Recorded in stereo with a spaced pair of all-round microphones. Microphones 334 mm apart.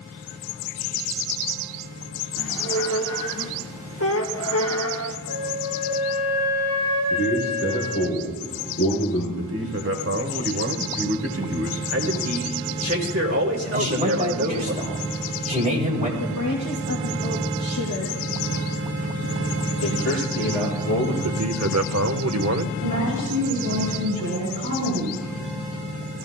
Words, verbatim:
Today's status quo. Orders of the thief at that time. What do you want? He would get to use. As a thief, Shakespeare always held she went by the pictures of the home. She made him wet. Branches of the oak sugar. They first gave out gold of the thief at that time. What do you want?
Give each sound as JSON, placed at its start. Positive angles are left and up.
{"t": 2.4, "sound": "a squeak", "side_deg": 45, "distance_m": 0.9}
{"t": 5.3, "sound": "a flute", "side_deg": 85, "distance_m": 1.2}
{"t": 7.1, "sound": "a man speaking", "side_deg": 40, "distance_m": 4.5}
{"t": 9.4, "sound": "a man speaking", "side_deg": -45, "distance_m": 0.9}
{"t": 11.9, "sound": "a man speaking", "side_deg": -45, "distance_m": 1.9}
{"t": 13.7, "sound": "a man speaking", "side_deg": -20, "distance_m": 3.0}
{"t": 16.2, "sound": "a woman speaking", "side_deg": 55, "distance_m": 2.5}
{"t": 19.8, "sound": "a man speaking", "side_deg": 40, "distance_m": 5.0}
{"t": 21.2, "sound": "a man speaking", "side_deg": -50, "distance_m": 0.6}
{"t": 22.8, "sound": "a woman speaking", "side_deg": -70, "distance_m": 3.0}